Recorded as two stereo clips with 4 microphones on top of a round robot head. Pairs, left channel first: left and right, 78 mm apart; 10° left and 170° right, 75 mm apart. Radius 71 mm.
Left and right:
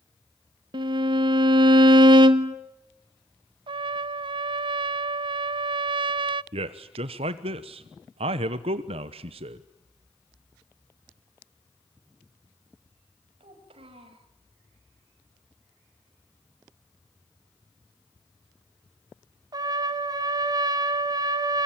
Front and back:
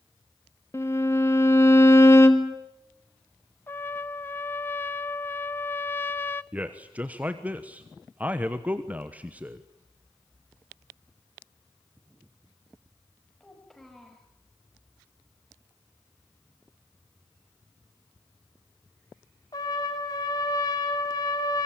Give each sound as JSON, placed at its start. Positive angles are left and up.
{"t": 0.7, "sound": "a violin", "azimuth_deg": -60, "distance_m": 1.2}
{"t": 3.7, "sound": "a trumpet", "azimuth_deg": -60, "distance_m": 0.5}
{"t": 6.5, "sound": "a man speaking", "azimuth_deg": -95, "distance_m": 1.1}
{"t": 13.4, "sound": "a child speaking", "azimuth_deg": -80, "distance_m": 5.5}
{"t": 19.5, "sound": "a trumpet", "azimuth_deg": -50, "distance_m": 2.5}